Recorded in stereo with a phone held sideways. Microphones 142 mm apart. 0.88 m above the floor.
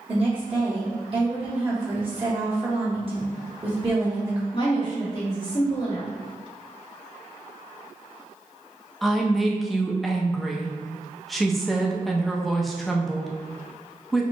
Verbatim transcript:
The next day, Edward and Humphrey set off for Lymington, with Billy in the car. My notion of things is simple enough. I make you angry, she said, and her voice trembled.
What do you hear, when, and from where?
0.1 s a woman speaking: 40° right (ahead or behind), 1.3 m
4.5 s a woman speaking: 30° left (ahead or behind), 1.7 m
9.0 s a woman speaking: centre (ahead or behind), 0.6 m